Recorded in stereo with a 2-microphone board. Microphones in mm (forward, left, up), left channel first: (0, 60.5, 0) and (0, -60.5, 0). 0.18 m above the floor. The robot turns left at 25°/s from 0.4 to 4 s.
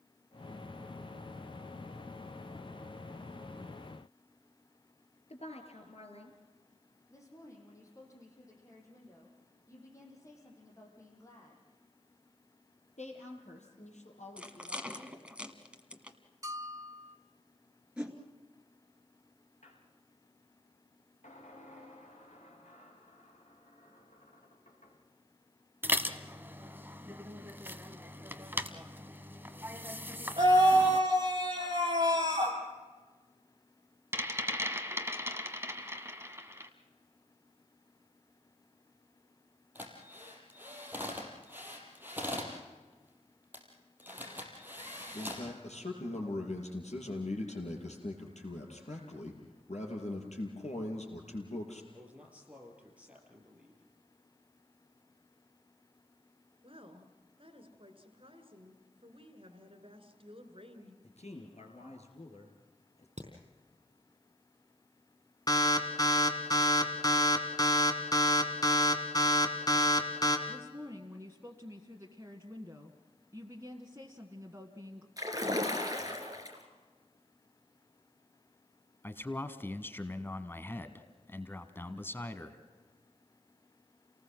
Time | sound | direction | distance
5.3 | a woman speaking | 60° left (ahead or behind) | 3.5 m
7.1 | a woman speaking | 25° left (ahead or behind) | 6 m
13.0 | a woman speaking | 75° left (ahead or behind) | 5 m
14.4 | a rattle | 10° right (ahead or behind) | 1.4 m
16.4 | a bell | 30° right (ahead or behind) | 1.2 m
18.0 | a whoosh | 5° right (ahead or behind) | 2.0 m
19.6 | a squeak | 85° left | 5.5 m
25.8 | dishes clattering | 15° right (ahead or behind) | 1.0 m
30.4 | a scream | 40° right (ahead or behind) | 5.5 m
34.1 | a rattle | 20° right (ahead or behind) | 1.3 m
39.8 | a drill | 15° right (ahead or behind) | 4 m
45.1 | a man speaking | 70° left (ahead or behind) | 4.5 m
51.9 | a man speaking | 10° right (ahead or behind) | 5 m
56.6 | a woman speaking | 50° right (ahead or behind) | 2.5 m
61.0 | a man speaking | 65° left (ahead or behind) | 4 m
63.2 | hammering | 75° right (ahead or behind) | 4.5 m
65.5 | an alarm | 35° left (ahead or behind) | 1.8 m
70.5 | a woman speaking | 25° right (ahead or behind) | 1.6 m
75.2 | a splash | 30° right (ahead or behind) | 2.5 m
79.0 | a man speaking | 20° left (ahead or behind) | 1.2 m